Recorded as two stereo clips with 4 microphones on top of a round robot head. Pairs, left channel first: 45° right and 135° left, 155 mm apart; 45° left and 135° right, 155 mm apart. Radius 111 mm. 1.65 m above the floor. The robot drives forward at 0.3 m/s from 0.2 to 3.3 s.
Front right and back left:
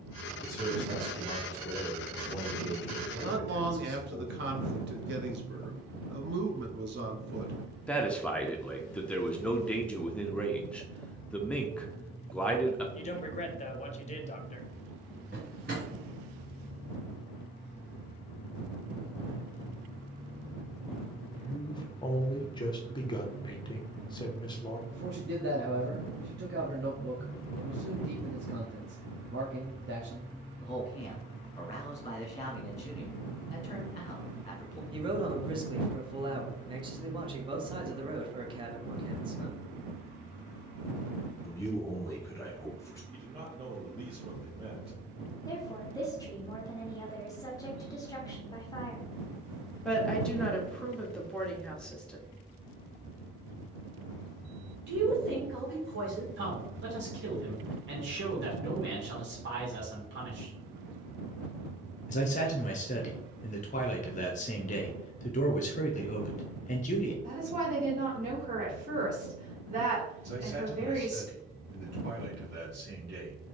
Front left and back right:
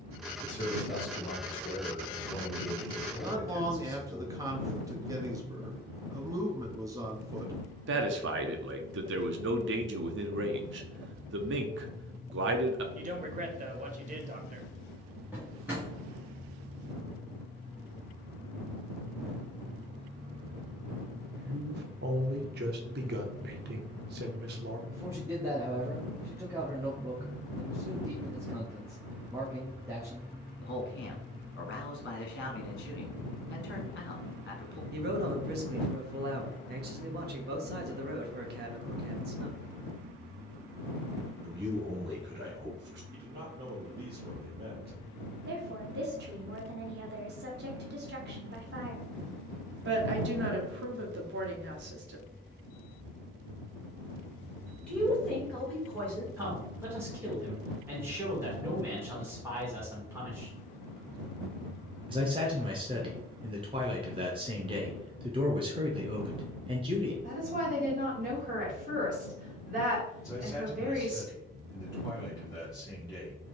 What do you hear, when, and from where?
0.4 s a man speaking: 90° left, 1.9 m; by 4.2 s 115° left, 2 m
3.2 s a man speaking: 155° left, 0.5 m
7.9 s a man speaking: 125° right, 0.5 m
12.9 s a man speaking: 90° right, 0.8 m
15.3 s a drawer: 150° left, 1.1 m
21.3 s a man speaking: 105° right, 0.6 m
24.9 s a man speaking: 150° left, 0.5 m
30.6 s a man speaking: 25° left, 1.0 m
34.9 s a man speaking: 160° right, 0.9 m
41.4 s a man speaking: 115° right, 1.4 m
43.1 s a man speaking: 165° right, 1.0 m
45.5 s a woman speaking: 110° right, 0.6 m
49.9 s a woman speaking: 130° right, 1.0 m
54.9 s a woman speaking: 125° left, 1.9 m
56.4 s a man speaking: 145° left, 1.7 m
62.1 s a man speaking: 80° right, 0.5 m
67.2 s a woman speaking: 175° right, 1.9 m
70.2 s a man speaking: 110° left, 1.3 m